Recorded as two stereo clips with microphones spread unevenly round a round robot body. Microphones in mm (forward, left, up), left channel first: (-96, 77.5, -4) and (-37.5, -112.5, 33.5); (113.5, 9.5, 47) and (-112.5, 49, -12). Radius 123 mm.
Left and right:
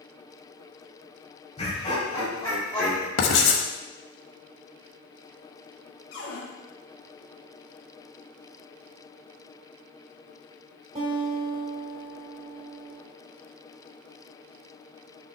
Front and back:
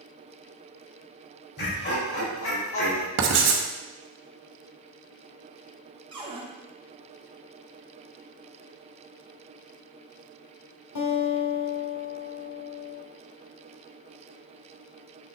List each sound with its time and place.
1.6 s laughter: 40° left, 3 m; by 3.1 s 15° left, 2 m
3.2 s writing: 130° left, 1.2 m
6.1 s a cupboard door: 100° left, 2 m
10.9 s a guitar: straight ahead, 1.4 m